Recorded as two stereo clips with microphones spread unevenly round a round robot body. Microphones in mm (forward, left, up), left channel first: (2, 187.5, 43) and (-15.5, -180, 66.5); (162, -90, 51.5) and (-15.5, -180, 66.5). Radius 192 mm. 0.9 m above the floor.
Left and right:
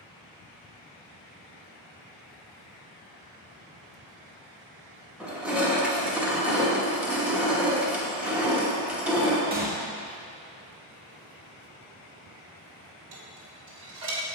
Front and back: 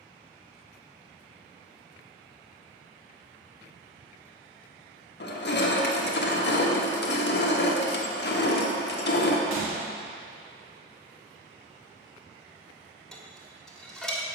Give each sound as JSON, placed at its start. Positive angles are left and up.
{"t": 5.2, "sound": "crushing", "azimuth_deg": -5, "distance_m": 1.0}
{"t": 9.5, "sound": "a gunshot", "azimuth_deg": -160, "distance_m": 1.3}
{"t": 13.1, "sound": "dishes clattering", "azimuth_deg": -60, "distance_m": 1.7}